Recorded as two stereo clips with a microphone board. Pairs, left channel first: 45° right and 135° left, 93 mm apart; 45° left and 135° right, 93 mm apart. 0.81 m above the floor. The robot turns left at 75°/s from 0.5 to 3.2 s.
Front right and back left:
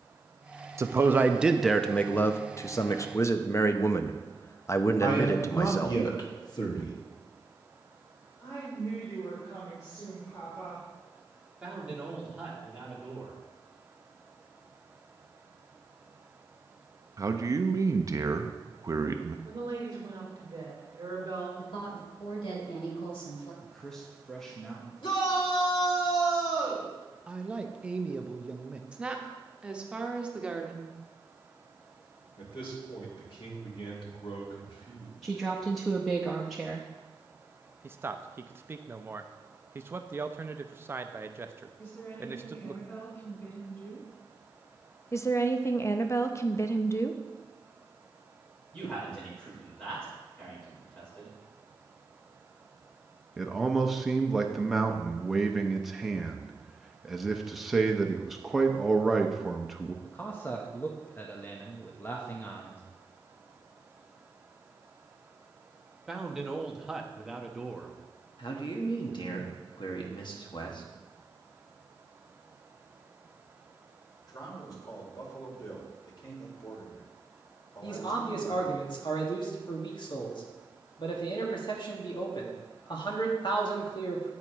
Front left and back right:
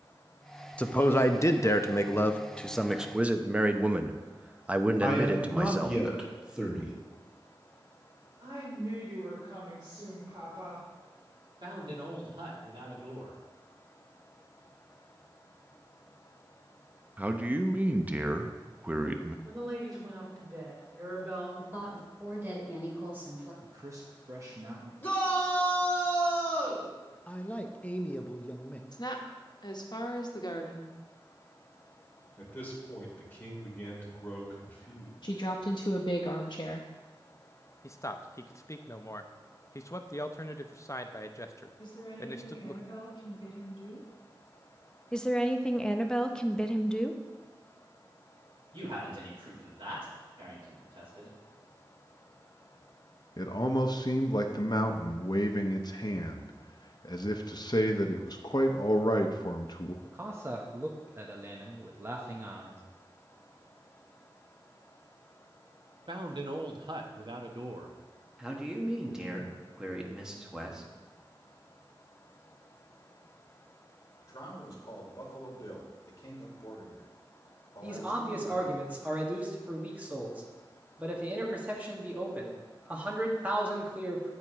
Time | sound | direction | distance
0.8 | a man speaking | 110° left | 0.5 m
5.0 | a man speaking | 55° right | 1.4 m
8.4 | a woman speaking | 100° right | 2.5 m
11.6 | a man speaking | 150° right | 2.5 m
17.2 | a man speaking | 160° left | 0.6 m
19.4 | a woman speaking | straight behind | 3.5 m
21.6 | a woman speaking | 65° right | 2.5 m
23.6 | a man speaking | 125° right | 1.1 m
25.0 | a shout | 20° right | 4 m
27.3 | a man speaking | 80° left | 0.6 m
28.9 | a woman speaking | 60° left | 1.0 m
32.4 | a man speaking | 25° right | 2.5 m
35.2 | a woman speaking | 45° left | 0.7 m
37.8 | a man speaking | 85° left | 0.5 m
41.8 | a woman speaking | 15° left | 3 m
45.1 | a woman speaking | 25° right | 0.5 m
48.7 | a man speaking | 125° right | 3.5 m
53.4 | a man speaking | 50° left | 0.6 m
60.0 | a man speaking | 95° right | 0.8 m
66.1 | a man speaking | 140° right | 0.9 m
68.4 | a man speaking | 50° right | 1.2 m
74.2 | a man speaking | straight ahead | 2 m
77.8 | a man speaking | 65° right | 1.5 m